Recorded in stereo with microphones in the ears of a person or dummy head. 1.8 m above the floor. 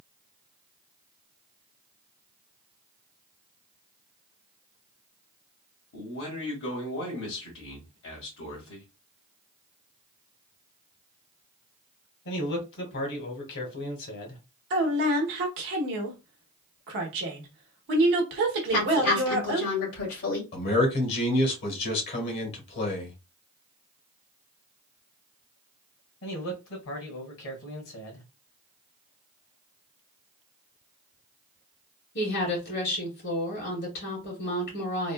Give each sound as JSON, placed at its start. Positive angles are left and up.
{"t": 5.9, "sound": "a man speaking", "side_deg": 75, "distance_m": 1.7}
{"t": 12.2, "sound": "a man speaking", "side_deg": 65, "distance_m": 1.5}
{"t": 14.7, "sound": "a woman speaking", "side_deg": -45, "distance_m": 1.0}
{"t": 18.7, "sound": "a woman speaking", "side_deg": 65, "distance_m": 2.0}
{"t": 20.5, "sound": "a man speaking", "side_deg": 55, "distance_m": 1.5}
{"t": 26.2, "sound": "a man speaking", "side_deg": 70, "distance_m": 1.8}
{"t": 32.1, "sound": "a woman speaking", "side_deg": 55, "distance_m": 2.5}